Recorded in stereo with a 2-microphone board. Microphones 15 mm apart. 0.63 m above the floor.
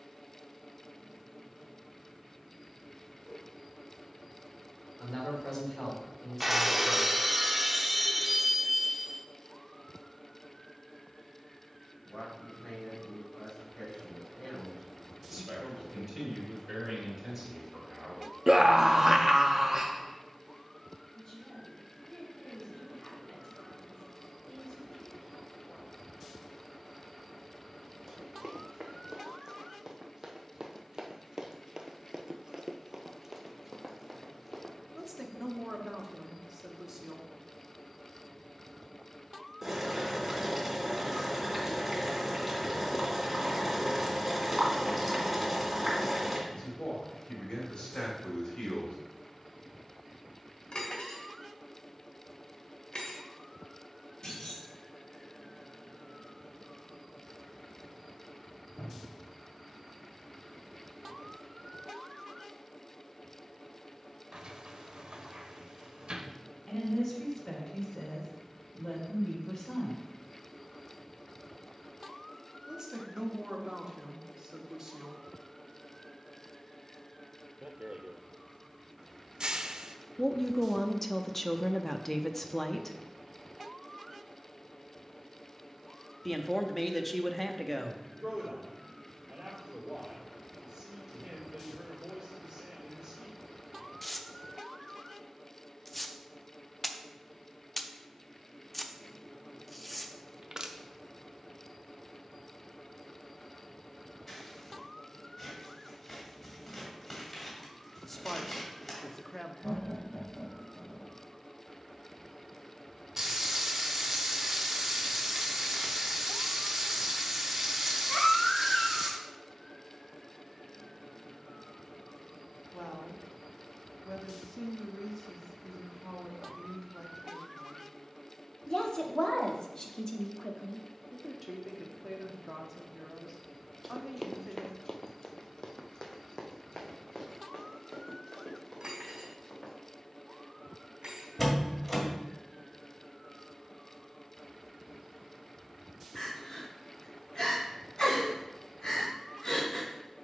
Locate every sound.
3.2 s a whoosh: 20° left (ahead or behind), 3 m
5.0 s a man speaking: 25° left (ahead or behind), 2.0 m
6.4 s breaking glass: 15° right (ahead or behind), 0.6 m
12.1 s a man speaking: 60° left (ahead or behind), 4 m
15.3 s a man speaking: 10° right (ahead or behind), 3 m
18.5 s a scream: 25° right (ahead or behind), 0.7 m
21.1 s a woman speaking: 25° left (ahead or behind), 3.5 m
28.1 s running footsteps: 25° right (ahead or behind), 2.5 m; by 34.8 s 10° right (ahead or behind), 1.7 m
35.0 s a woman speaking: 15° right (ahead or behind), 1.0 m
39.6 s boiling: 10° right (ahead or behind), 2.5 m
46.5 s a man speaking: 60° left (ahead or behind), 3.5 m
50.7 s cutlery clinking: 80° left, 1.4 m
54.2 s a clunk: 55° left (ahead or behind), 2 m
58.8 s a cupboard door: 65° left (ahead or behind), 1.9 m
64.3 s a sliding door: 75° right (ahead or behind), 0.6 m
66.7 s a woman speaking: 45° left (ahead or behind), 2.5 m
72.7 s a woman speaking: 45° right (ahead or behind), 1.3 m
77.6 s a rattle: 60° right (ahead or behind), 0.5 m
80.2 s a woman speaking: 20° left (ahead or behind), 0.5 m
86.2 s a man speaking: 10° left (ahead or behind), 0.7 m
88.1 s a man speaking: 40° right (ahead or behind), 2.5 m
94.0 s tearing paper: 10° left (ahead or behind), 0.6 m
100.4 s crushing: 45° right (ahead or behind), 0.6 m
104.3 s scissors: 15° left (ahead or behind), 2.5 m
108.0 s a man speaking: 15° left (ahead or behind), 0.7 m
109.6 s laughter: 35° left (ahead or behind), 3.5 m
113.2 s frying: 25° right (ahead or behind), 2 m
118.1 s a baby crying: 50° left (ahead or behind), 1.6 m
122.7 s a woman speaking: 20° left (ahead or behind), 0.8 m
128.7 s a woman speaking: 50° left (ahead or behind), 1.1 m
131.1 s a woman speaking: 5° right (ahead or behind), 1.0 m
133.8 s running footsteps: centre (ahead or behind), 0.9 m; by 139.7 s 35° left (ahead or behind), 4 m
138.8 s cutlery clinking: 60° right (ahead or behind), 2.5 m
141.4 s a door slam: 10° left (ahead or behind), 1.9 m
146.2 s crying: 45° left (ahead or behind), 3.5 m